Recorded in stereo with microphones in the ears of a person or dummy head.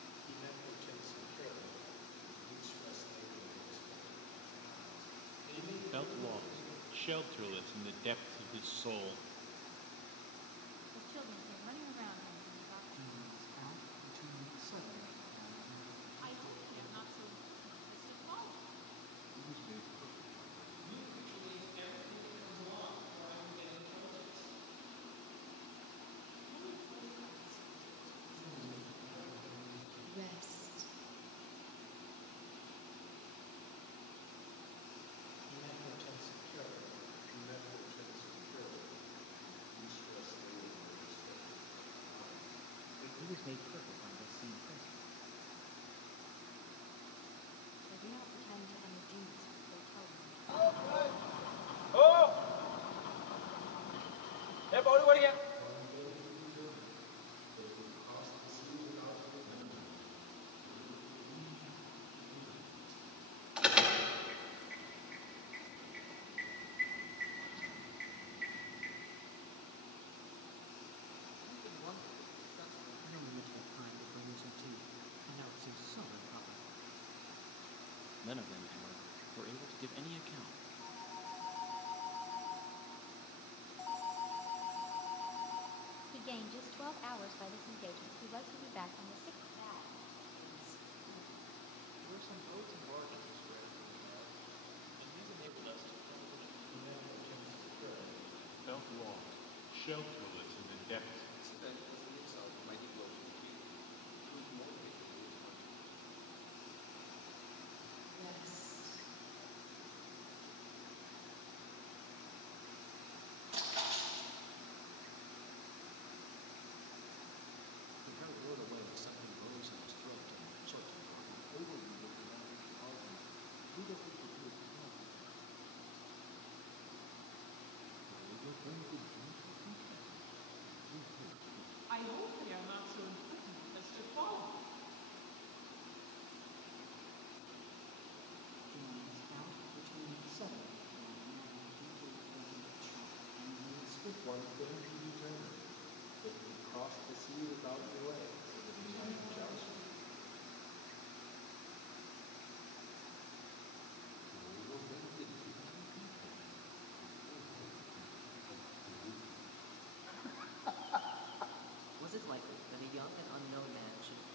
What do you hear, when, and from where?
0.3 s a man speaking: 80° left, 1.6 m; by 6.8 s 35° left (ahead or behind), 11 m
5.8 s a man speaking: 35° right (ahead or behind), 0.6 m
10.9 s a woman speaking: 35° right (ahead or behind), 0.7 m
12.9 s a man speaking: 55° right (ahead or behind), 0.8 m
16.2 s a woman speaking: 75° right (ahead or behind), 0.7 m
19.3 s a man speaking: 10° left (ahead or behind), 1.5 m
20.8 s a man speaking: 50° right (ahead or behind), 7.5 m
26.4 s a woman speaking: 50° left (ahead or behind), 4.5 m
28.3 s a man speaking: 20° right (ahead or behind), 4.5 m
30.1 s a woman speaking: 40° right (ahead or behind), 0.7 m
35.5 s a man speaking: 45° left (ahead or behind), 4 m
37.3 s a man speaking: 55° left (ahead or behind), 3.5 m
43.2 s a man speaking: 10° right (ahead or behind), 0.6 m
47.9 s a woman speaking: 30° left (ahead or behind), 1.1 m
50.5 s a shout: 55° left (ahead or behind), 0.6 m
55.6 s a man speaking: 85° right, 3.5 m
59.4 s a man speaking: 60° right (ahead or behind), 5 m
63.6 s an alarm: 5° right (ahead or behind), 2.5 m
71.5 s a man speaking: 55° left (ahead or behind), 1.7 m
73.0 s a man speaking: 85° right, 0.8 m
78.2 s a man speaking: centre (ahead or behind), 0.5 m
80.8 s a phone ringing: 10° left (ahead or behind), 1.4 m
86.1 s a woman speaking: 5° left (ahead or behind), 0.8 m
89.5 s a woman speaking: 75° left (ahead or behind), 1.8 m
92.0 s a man speaking: 45° right (ahead or behind), 1.4 m
96.7 s a man speaking: 40° right (ahead or behind), 3.5 m
98.5 s a man speaking: 25° left (ahead or behind), 1.5 m
101.4 s a man speaking: 75° left (ahead or behind), 1.8 m
108.1 s a woman speaking: 30° right (ahead or behind), 5.5 m
113.5 s a splash: 30° right (ahead or behind), 1.7 m
118.1 s a man speaking: 85° right, 1.1 m
121.5 s a man speaking: 30° left (ahead or behind), 1.3 m
128.1 s a man speaking: 45° right (ahead or behind), 0.6 m
131.9 s a woman speaking: 55° right (ahead or behind), 1.1 m
138.7 s a man speaking: 35° right (ahead or behind), 1.6 m
144.2 s a man speaking: 35° left (ahead or behind), 1.6 m
148.7 s a woman speaking: 40° right (ahead or behind), 5 m
154.3 s a man speaking: 25° left (ahead or behind), 2.0 m
160.1 s laughter: 5° left (ahead or behind), 0.9 m
162.0 s a man speaking: 75° right (ahead or behind), 1.0 m